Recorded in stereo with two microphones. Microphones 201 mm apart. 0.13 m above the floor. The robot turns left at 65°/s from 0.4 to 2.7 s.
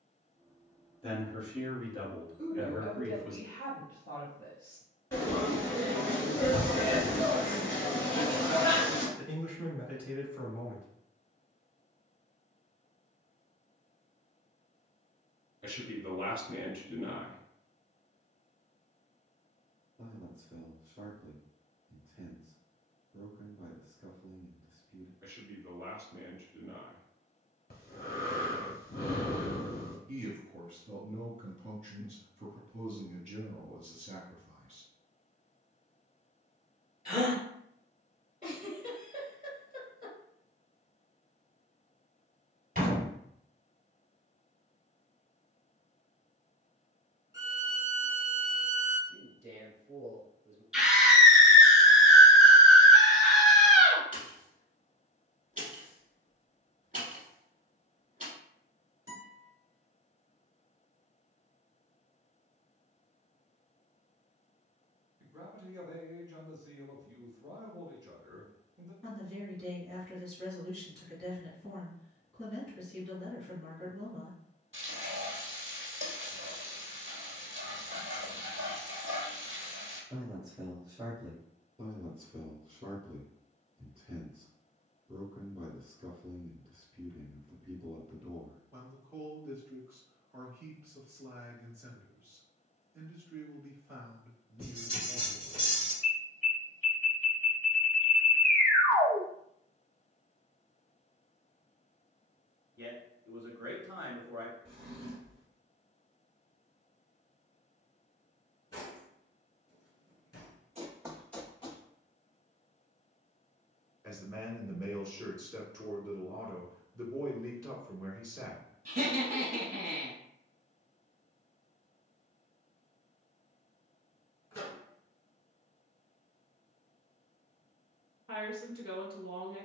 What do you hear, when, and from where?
1.0 s a man speaking: 115° left, 1.2 m; by 3.4 s 5° left, 1.2 m
2.4 s a woman speaking: 35° right (ahead or behind), 1.8 m; by 4.8 s 40° right (ahead or behind), 1.8 m
5.1 s frying: 15° left (ahead or behind), 1.2 m
9.2 s a man speaking: 5° right (ahead or behind), 1.7 m
15.6 s a man speaking: 30° right (ahead or behind), 1.8 m
20.0 s a man speaking: 15° right (ahead or behind), 1.5 m
25.2 s a man speaking: 15° right (ahead or behind), 1.3 m
27.7 s breathing: 50° left (ahead or behind), 0.6 m
30.1 s a man speaking: 40° right (ahead or behind), 1.9 m
37.0 s a gasp: 20° left (ahead or behind), 1.3 m
38.4 s a giggle: 25° right (ahead or behind), 1.9 m
42.8 s a door slam: 45° right (ahead or behind), 1.8 m
47.3 s a violin: 15° right (ahead or behind), 0.6 m
49.1 s a man speaking: 15° right (ahead or behind), 1.9 m
50.7 s a scream: 5° right (ahead or behind), 1.4 m
54.1 s a pop: 40° right (ahead or behind), 0.9 m
59.1 s a guitar: 15° right (ahead or behind), 1.9 m
65.2 s a man speaking: 20° right (ahead or behind), 1.1 m
69.0 s a woman speaking: 5° left (ahead or behind), 1.9 m
74.7 s frying: 75° right (ahead or behind), 1.2 m
80.1 s a man speaking: 20° right (ahead or behind), 2.0 m
81.8 s a man speaking: 30° right (ahead or behind), 1.8 m
88.7 s a man speaking: 15° right (ahead or behind), 1.3 m
94.6 s a bell: 30° right (ahead or behind), 1.8 m
96.0 s an alarm: 25° right (ahead or behind), 1.8 m
102.8 s a man speaking: 15° right (ahead or behind), 1.1 m
104.7 s a drawer: 30° right (ahead or behind), 1.2 m
108.7 s cutlery clinking: 20° left (ahead or behind), 1.3 m
110.8 s running footsteps: 30° right (ahead or behind), 0.6 m; by 111.8 s 30° left (ahead or behind), 0.8 m
114.0 s a man speaking: 15° right (ahead or behind), 1.1 m
118.8 s laughter: 45° right (ahead or behind), 1.6 m
124.5 s a microwave: 15° left (ahead or behind), 1.2 m
128.3 s a woman speaking: 25° right (ahead or behind), 1.1 m